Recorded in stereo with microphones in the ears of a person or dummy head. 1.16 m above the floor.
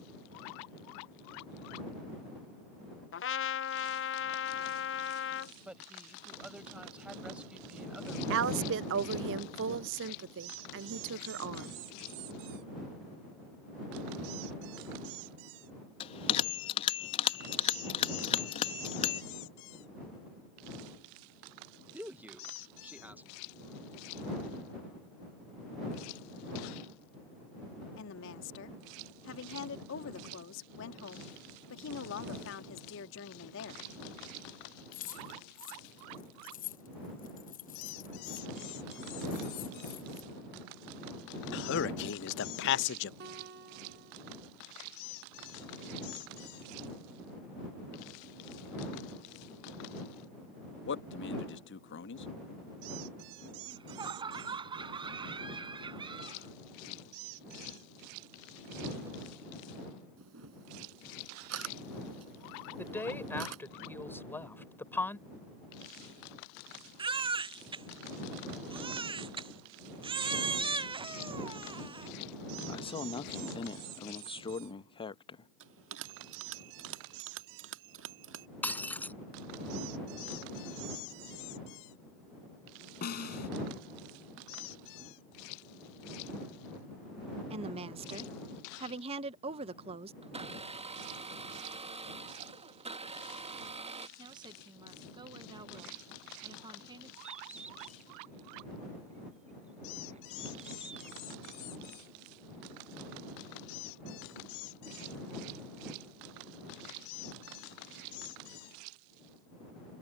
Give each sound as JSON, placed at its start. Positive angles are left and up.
{"t": 3.1, "sound": "a trumpet", "side_deg": 60}
{"t": 5.6, "sound": "a woman speaking", "side_deg": -10}
{"t": 8.3, "sound": "a woman speaking", "side_deg": -65}
{"t": 16.0, "sound": "a bell", "side_deg": 40}
{"t": 21.9, "sound": "a man speaking", "side_deg": -5}
{"t": 28.0, "sound": "a woman speaking", "side_deg": 75}
{"t": 34.9, "sound": "keys jangling", "side_deg": 40}
{"t": 41.5, "sound": "a man speaking", "side_deg": 70}
{"t": 43.2, "sound": "a guitar", "side_deg": -55}
{"t": 50.9, "sound": "a man speaking", "side_deg": 60}
{"t": 53.6, "sound": "laughter", "side_deg": -30}
{"t": 60.2, "sound": "a camera shutter", "side_deg": -85}
{"t": 62.8, "sound": "a woman speaking", "side_deg": 10}
{"t": 67.0, "sound": "a baby crying", "side_deg": -30}
{"t": 72.7, "sound": "a man speaking", "side_deg": 25}
{"t": 75.6, "sound": "a bell", "side_deg": -75}
{"t": 78.6, "sound": "breaking glass", "side_deg": 5}
{"t": 83.0, "sound": "a snare drum", "side_deg": 45}
{"t": 87.5, "sound": "a woman speaking", "side_deg": -25}
{"t": 90.2, "sound": "a blender", "side_deg": -30}
{"t": 94.2, "sound": "a woman speaking", "side_deg": -20}
{"t": 97.2, "sound": "a bird", "side_deg": -40}